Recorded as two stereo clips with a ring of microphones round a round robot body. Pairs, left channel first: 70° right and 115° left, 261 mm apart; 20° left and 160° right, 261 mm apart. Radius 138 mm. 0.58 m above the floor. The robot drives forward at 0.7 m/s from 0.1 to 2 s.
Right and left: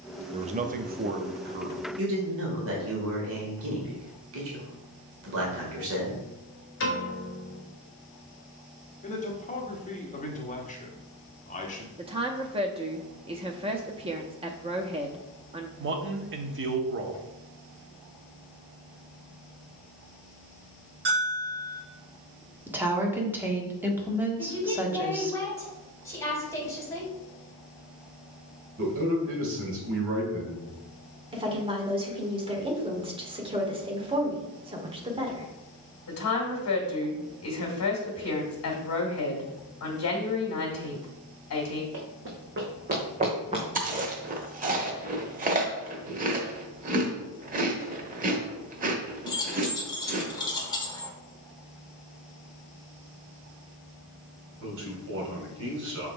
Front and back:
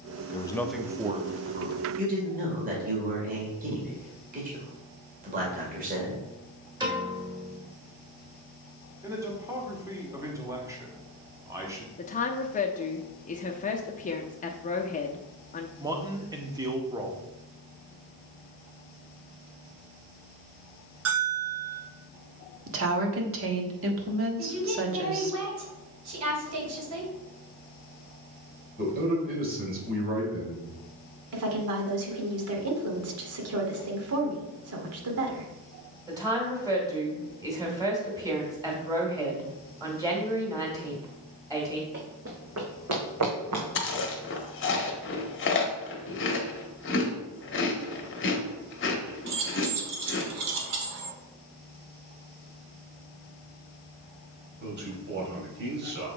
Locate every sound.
0.3 s a man speaking: 65° left, 0.7 m; by 1.9 s 160° left, 1.2 m
2.0 s a man speaking: 145° left, 2 m
6.8 s a piano: 85° right, 2 m
9.0 s a man speaking: 90° right, 1.4 m
12.0 s a woman speaking: 60° left, 0.6 m
15.8 s a man speaking: 130° left, 1.1 m
21.1 s a bell: 165° left, 2 m
22.7 s a woman speaking: 165° right, 1.4 m
24.4 s a woman speaking: 145° right, 3 m
28.8 s a man speaking: 150° left, 3 m
31.3 s a woman speaking: straight behind, 1.6 m
36.1 s a woman speaking: 80° right, 2.0 m
41.9 s running footsteps: 150° left, 2 m; by 43.6 s 175° right, 2.5 m
43.8 s chewing: 55° left, 1.2 m
49.3 s keys jangling: 140° right, 1.5 m
54.6 s a man speaking: 155° left, 3 m